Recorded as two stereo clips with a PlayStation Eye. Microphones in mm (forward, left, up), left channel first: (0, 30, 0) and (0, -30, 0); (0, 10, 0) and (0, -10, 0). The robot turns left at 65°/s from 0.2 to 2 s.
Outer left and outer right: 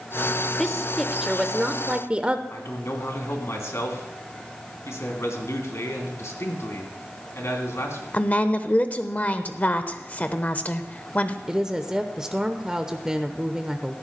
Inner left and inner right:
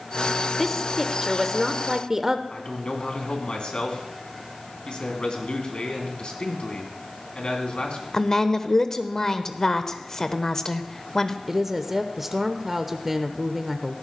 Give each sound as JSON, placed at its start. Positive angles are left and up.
{"t": 0.6, "sound": "a woman speaking", "side_deg": 5, "distance_m": 0.8}
{"t": 2.5, "sound": "a man speaking", "side_deg": 60, "distance_m": 3.0}
{"t": 8.1, "sound": "a woman speaking", "side_deg": 30, "distance_m": 1.0}
{"t": 11.5, "sound": "a woman speaking", "side_deg": -10, "distance_m": 0.8}